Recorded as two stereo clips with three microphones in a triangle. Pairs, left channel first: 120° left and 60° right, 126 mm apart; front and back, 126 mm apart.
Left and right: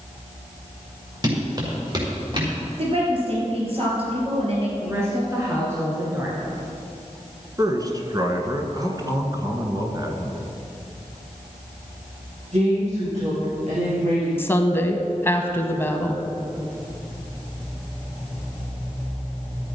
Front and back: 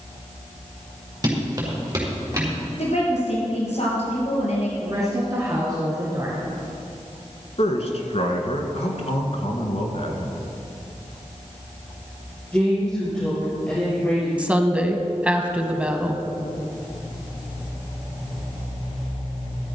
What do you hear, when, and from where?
1.2 s running footsteps: 120° right, 5.5 m; by 2.5 s 115° right, 5.5 m
2.8 s a woman speaking: 25° right, 4 m
4.8 s a woman speaking: 125° right, 2 m
7.6 s a man speaking: 5° right, 1.8 m
12.5 s a woman speaking: 80° right, 4.5 m
14.4 s a woman speaking: 125° left, 1.0 m